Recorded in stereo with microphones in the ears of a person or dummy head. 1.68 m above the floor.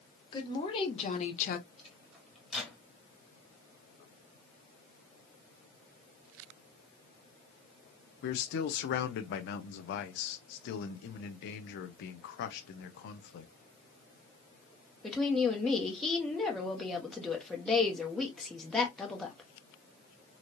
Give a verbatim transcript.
Good morning, Johnny Chuck. We are still surrounded by mountains of ice, still in imminent danger of being crushed in their conflict. Between you and me, he never will be able to do it for days or weeks. He's that doubled up.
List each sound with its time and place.
0.3 s a woman speaking: 20° left (ahead or behind), 1.4 m; by 1.7 s 50° left (ahead or behind), 0.9 m
1.8 s a microwave: 5° right (ahead or behind), 1.9 m
8.2 s a man speaking: 60° left (ahead or behind), 0.7 m
15.0 s a woman speaking: 5° right (ahead or behind), 1.2 m